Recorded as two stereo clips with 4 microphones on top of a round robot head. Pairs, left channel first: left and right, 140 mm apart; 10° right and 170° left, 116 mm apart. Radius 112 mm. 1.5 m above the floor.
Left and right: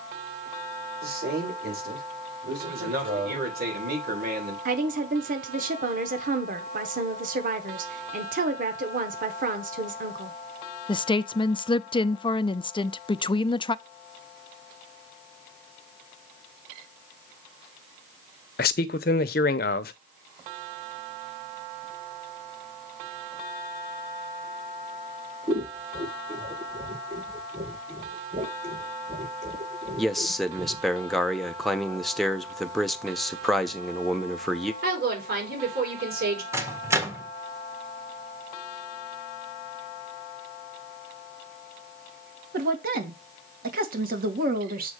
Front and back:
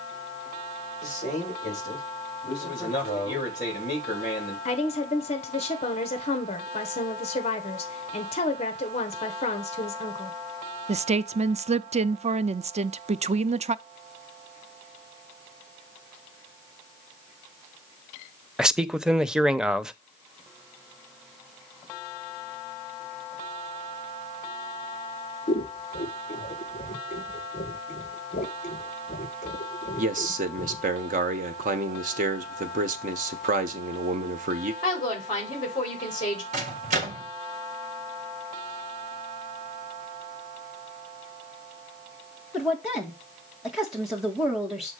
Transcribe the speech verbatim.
The same instant, Lucifer it was enough drove. to irritate a meeker man than... Tidings had been sent to the ship owners at Hamburg by some of the survivors, and telegraphed at once by Franz to his uncle. The statesman slipped in for an instant between the tri... I speak within the hearing of... Yes, said Miss Berengaria, climbing the stairs with a briskness surprising in a woman of her years. I'll go and find him before you can sage... But what then? The customs of the world are...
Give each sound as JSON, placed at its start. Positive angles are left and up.
{"t": 1.0, "sound": "a man speaking", "azimuth_deg": -80, "distance_m": 4.5}
{"t": 2.6, "sound": "a man speaking", "azimuth_deg": -75, "distance_m": 3.5}
{"t": 4.7, "sound": "a woman speaking", "azimuth_deg": -55, "distance_m": 1.0}
{"t": 10.9, "sound": "a woman speaking", "azimuth_deg": 145, "distance_m": 0.5}
{"t": 18.6, "sound": "a man speaking", "azimuth_deg": 85, "distance_m": 0.5}
{"t": 25.5, "sound": "scissors", "azimuth_deg": -40, "distance_m": 2.0}
{"t": 30.0, "sound": "a man speaking", "azimuth_deg": 180, "distance_m": 1.0}
{"t": 34.8, "sound": "a woman speaking", "azimuth_deg": -75, "distance_m": 4.0}
{"t": 36.5, "sound": "a microwave", "azimuth_deg": -160, "distance_m": 1.5}
{"t": 42.5, "sound": "a woman speaking", "azimuth_deg": -105, "distance_m": 1.8}